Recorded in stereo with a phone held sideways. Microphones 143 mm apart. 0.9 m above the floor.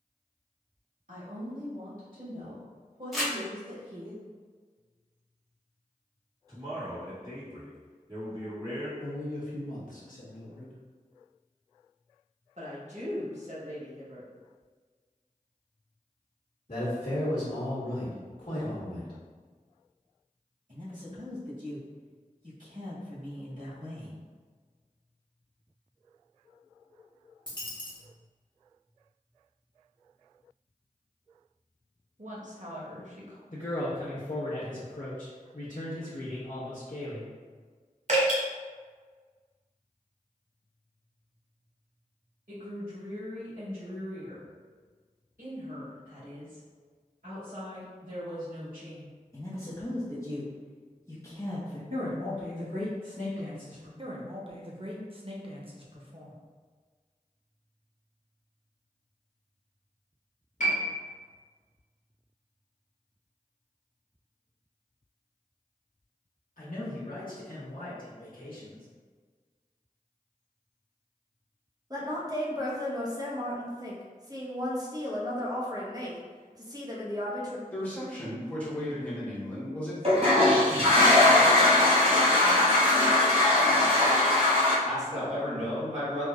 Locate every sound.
1.1 s a woman speaking: 65° right (ahead or behind), 1.7 m; by 4.1 s 55° right (ahead or behind), 3 m
3.1 s crumpling: centre (ahead or behind), 0.9 m
6.5 s a man speaking: 35° right (ahead or behind), 2.0 m
9.0 s a man speaking: 65° left (ahead or behind), 0.8 m
12.6 s a woman speaking: 55° right (ahead or behind), 1.1 m
16.7 s a man speaking: 60° left (ahead or behind), 1.2 m
20.7 s a man speaking: 65° right (ahead or behind), 1.9 m
27.5 s a dropped coin: 35° left (ahead or behind), 0.7 m
32.2 s a woman speaking: 60° right (ahead or behind), 0.8 m
33.5 s a man speaking: 60° left (ahead or behind), 0.8 m
38.1 s dripping: 55° right (ahead or behind), 1.2 m
42.5 s a woman speaking: 75° right (ahead or behind), 1.6 m
49.3 s a man speaking: 20° left (ahead or behind), 0.6 m
51.9 s a man speaking: 70° right (ahead or behind), 2.0 m
54.0 s a man speaking: 40° right (ahead or behind), 0.6 m
60.6 s a piano: 60° left (ahead or behind), 1.0 m
66.6 s a man speaking: 75° left (ahead or behind), 1.1 m
71.9 s a woman speaking: 25° right (ahead or behind), 0.7 m
77.7 s a man speaking: 10° left (ahead or behind), 1.0 m
80.0 s a toilet flushing: 45° right (ahead or behind), 1.3 m
84.8 s a man speaking: 50° right (ahead or behind), 1.3 m